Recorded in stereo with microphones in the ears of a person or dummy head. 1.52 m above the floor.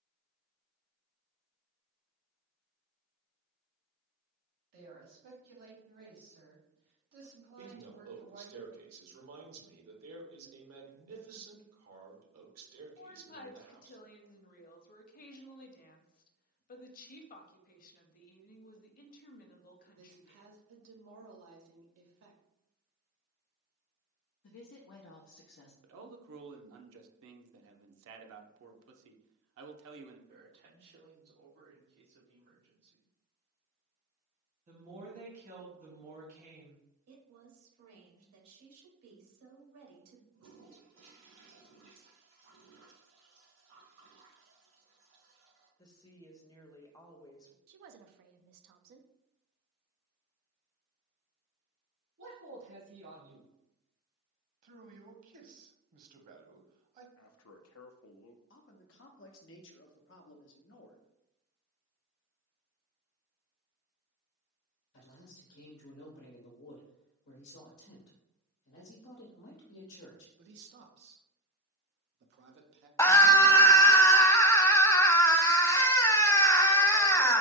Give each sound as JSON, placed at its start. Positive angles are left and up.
{"t": 4.7, "sound": "a woman speaking", "side_deg": -55, "distance_m": 1.9}
{"t": 7.6, "sound": "a man speaking", "side_deg": -85, "distance_m": 1.4}
{"t": 13.0, "sound": "a woman speaking", "side_deg": 55, "distance_m": 0.8}
{"t": 20.0, "sound": "a woman speaking", "side_deg": -75, "distance_m": 1.5}
{"t": 24.4, "sound": "a woman speaking", "side_deg": 55, "distance_m": 0.5}
{"t": 25.8, "sound": "a man speaking", "side_deg": -80, "distance_m": 0.8}
{"t": 30.3, "sound": "a man speaking", "side_deg": -70, "distance_m": 1.9}
{"t": 34.7, "sound": "a woman speaking", "side_deg": -40, "distance_m": 1.4}
{"t": 37.1, "sound": "a woman speaking", "side_deg": -85, "distance_m": 1.8}
{"t": 40.3, "sound": "a toilet flushing", "side_deg": -65, "distance_m": 2.0}
{"t": 45.8, "sound": "a woman speaking", "side_deg": 15, "distance_m": 0.6}
{"t": 47.7, "sound": "a woman speaking", "side_deg": -55, "distance_m": 0.6}
{"t": 52.2, "sound": "a man speaking", "side_deg": -70, "distance_m": 2.0}
{"t": 54.6, "sound": "a man speaking", "side_deg": -45, "distance_m": 0.9}
{"t": 57.2, "sound": "a man speaking", "side_deg": 75, "distance_m": 0.6}
{"t": 58.5, "sound": "a man speaking", "side_deg": 55, "distance_m": 0.8}
{"t": 64.9, "sound": "a man speaking", "side_deg": 50, "distance_m": 1.1}
{"t": 70.4, "sound": "a man speaking", "side_deg": -60, "distance_m": 0.7}
{"t": 73.0, "sound": "a scream", "side_deg": 20, "distance_m": 0.6}